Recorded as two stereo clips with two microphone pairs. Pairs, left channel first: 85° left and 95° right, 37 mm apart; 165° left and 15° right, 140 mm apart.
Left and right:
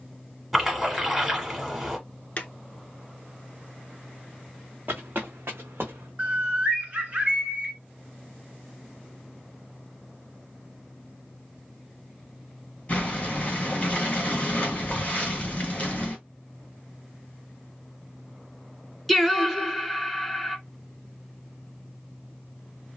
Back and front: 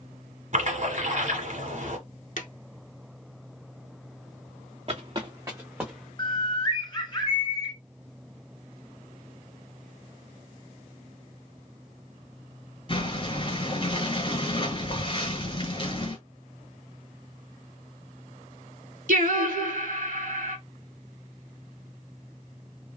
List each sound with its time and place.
0.5 s a splash: 15° right, 1.3 m
2.4 s a drawer: 140° left, 0.7 m
4.9 s footsteps: 60° right, 1.3 m; by 6.1 s 110° right, 1.1 m
6.2 s a bird: 145° right, 1.3 m
12.9 s breathing: 135° left, 1.9 m
19.1 s singing: 5° right, 0.7 m